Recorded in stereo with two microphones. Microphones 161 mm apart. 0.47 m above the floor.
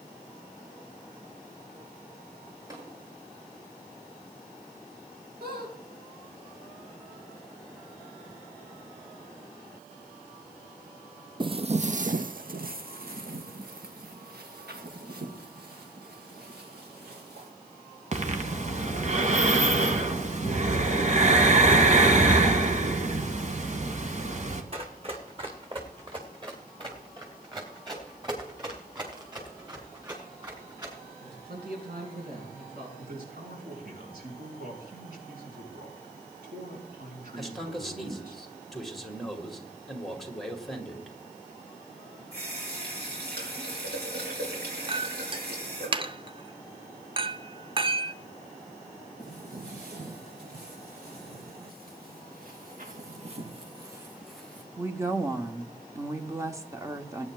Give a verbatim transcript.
Plenty of time for them, he thought. With his powerful hands, he broke off huge pieces of rock, tore up pine trees. Kashtanka sneezes, twishes her nose, and walks away offended. We go on, and we bless the earth on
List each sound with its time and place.
2.7 s tapping: 20° right (ahead or behind), 8 m
5.4 s a squeak: 75° right (ahead or behind), 3 m
11.4 s footsteps: 30° right (ahead or behind), 0.5 m; by 17.5 s 85° right, 4.5 m
18.1 s breathing: 50° right (ahead or behind), 1.3 m
24.7 s running footsteps: 40° right (ahead or behind), 2 m; by 30.9 s 25° right (ahead or behind), 6 m
31.2 s a man speaking: 80° right, 4.5 m
33.0 s a man speaking: 70° right (ahead or behind), 5 m
37.4 s a man speaking: centre (ahead or behind), 2 m
42.3 s a running tap: 80° right, 4.5 m
44.9 s a clink: 30° right (ahead or behind), 0.6 m
49.2 s footsteps: 85° right, 8 m; by 54.7 s 15° left (ahead or behind), 2 m
54.8 s a woman speaking: 20° right (ahead or behind), 1.0 m